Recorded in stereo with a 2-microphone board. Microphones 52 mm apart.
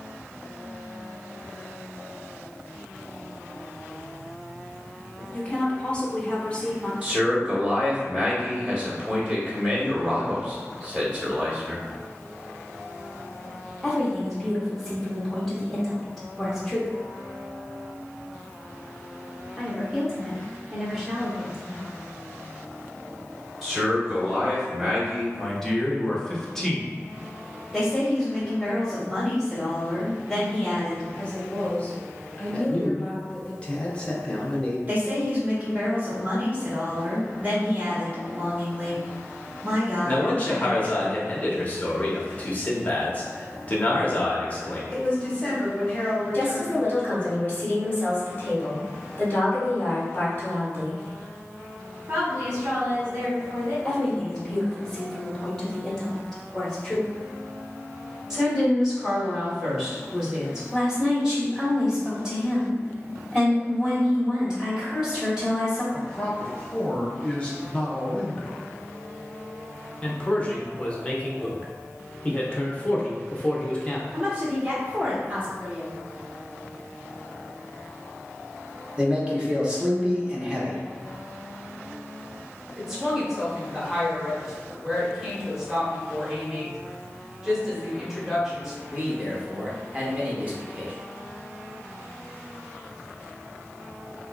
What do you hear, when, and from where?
5.3 s a woman speaking: 20° left (ahead or behind), 0.7 m
7.0 s a man speaking: 25° right (ahead or behind), 1.4 m
13.8 s a woman speaking: centre (ahead or behind), 0.8 m
19.6 s a woman speaking: 10° right (ahead or behind), 0.7 m
23.6 s a man speaking: 5° right (ahead or behind), 1.1 m
25.4 s a man speaking: 10° left (ahead or behind), 0.8 m
27.7 s a woman speaking: 5° left (ahead or behind), 1.1 m
31.2 s a woman speaking: 25° left (ahead or behind), 1.0 m
32.5 s a man speaking: 20° left (ahead or behind), 0.8 m
34.9 s a woman speaking: 30° right (ahead or behind), 1.7 m
40.0 s a man speaking: 30° left (ahead or behind), 1.0 m
44.9 s a woman speaking: 20° left (ahead or behind), 1.1 m
46.3 s a woman speaking: 30° left (ahead or behind), 1.4 m
52.1 s a woman speaking: 45° right (ahead or behind), 1.2 m
53.9 s a woman speaking: 10° left (ahead or behind), 1.5 m
58.3 s a woman speaking: 5° right (ahead or behind), 1.8 m
60.7 s a woman speaking: 15° right (ahead or behind), 2.0 m
65.9 s a man speaking: 20° left (ahead or behind), 1.0 m
70.0 s a man speaking: 20° left (ahead or behind), 0.7 m
74.1 s a woman speaking: 30° right (ahead or behind), 1.1 m
79.0 s a man speaking: 20° right (ahead or behind), 0.8 m
82.8 s a woman speaking: 15° right (ahead or behind), 1.1 m
88.9 s a man speaking: 30° right (ahead or behind), 0.9 m